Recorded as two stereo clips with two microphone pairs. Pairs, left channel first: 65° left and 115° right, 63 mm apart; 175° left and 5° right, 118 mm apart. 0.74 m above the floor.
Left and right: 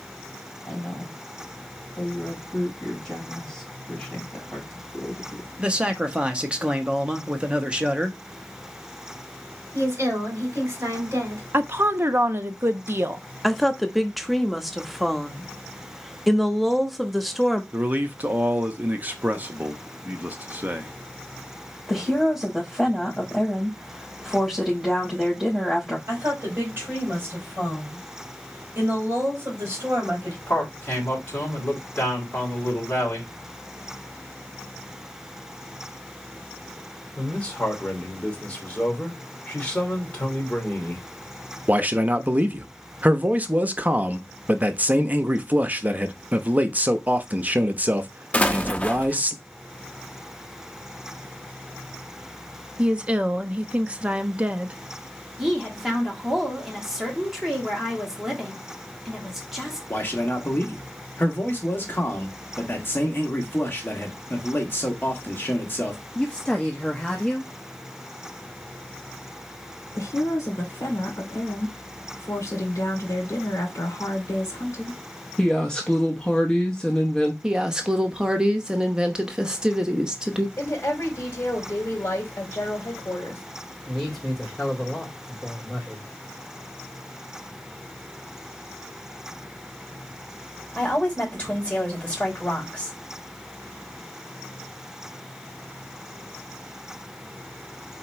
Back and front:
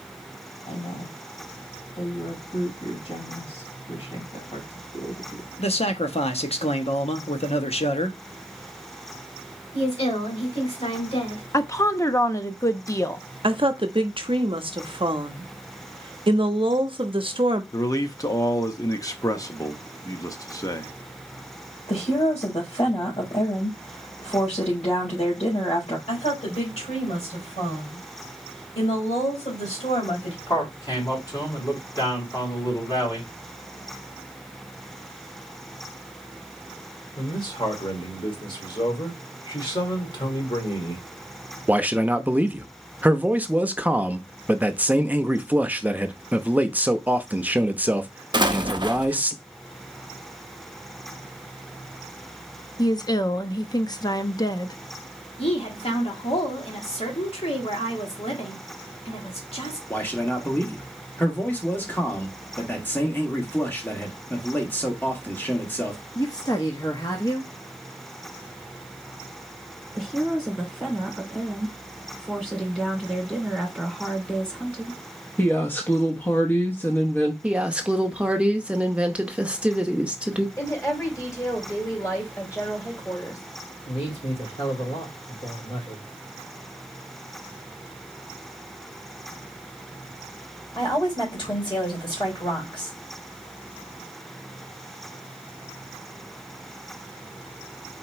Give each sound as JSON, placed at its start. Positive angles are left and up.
{"t": 0.7, "sound": "a woman speaking", "azimuth_deg": 145, "distance_m": 3.5}
{"t": 5.6, "sound": "a man speaking", "azimuth_deg": 175, "distance_m": 0.8}
{"t": 9.7, "sound": "a woman speaking", "azimuth_deg": -155, "distance_m": 3.0}
{"t": 11.5, "sound": "a woman speaking", "azimuth_deg": -135, "distance_m": 0.6}
{"t": 13.4, "sound": "a woman speaking", "azimuth_deg": -25, "distance_m": 0.7}
{"t": 17.7, "sound": "a man speaking", "azimuth_deg": -155, "distance_m": 0.7}
{"t": 21.9, "sound": "a woman speaking", "azimuth_deg": 165, "distance_m": 3.0}
{"t": 26.1, "sound": "a woman speaking", "azimuth_deg": -170, "distance_m": 3.5}
{"t": 30.5, "sound": "a man speaking", "azimuth_deg": 125, "distance_m": 2.5}
{"t": 37.2, "sound": "a man speaking", "azimuth_deg": 130, "distance_m": 2.0}
{"t": 41.7, "sound": "a man speaking", "azimuth_deg": -70, "distance_m": 0.6}
{"t": 48.3, "sound": "an explosion", "azimuth_deg": 10, "distance_m": 0.6}
{"t": 52.8, "sound": "a woman speaking", "azimuth_deg": -175, "distance_m": 0.5}
{"t": 55.4, "sound": "a woman speaking", "azimuth_deg": 160, "distance_m": 1.9}
{"t": 59.9, "sound": "a man speaking", "azimuth_deg": 110, "distance_m": 1.5}
{"t": 66.2, "sound": "a woman speaking", "azimuth_deg": 130, "distance_m": 0.8}
{"t": 69.9, "sound": "a woman speaking", "azimuth_deg": 95, "distance_m": 2.0}
{"t": 75.4, "sound": "a woman speaking", "azimuth_deg": 125, "distance_m": 0.8}
{"t": 77.4, "sound": "a woman speaking", "azimuth_deg": -60, "distance_m": 0.7}
{"t": 80.6, "sound": "a woman speaking", "azimuth_deg": 115, "distance_m": 2.5}
{"t": 83.8, "sound": "a man speaking", "azimuth_deg": 150, "distance_m": 3.5}
{"t": 90.8, "sound": "a woman speaking", "azimuth_deg": 130, "distance_m": 3.0}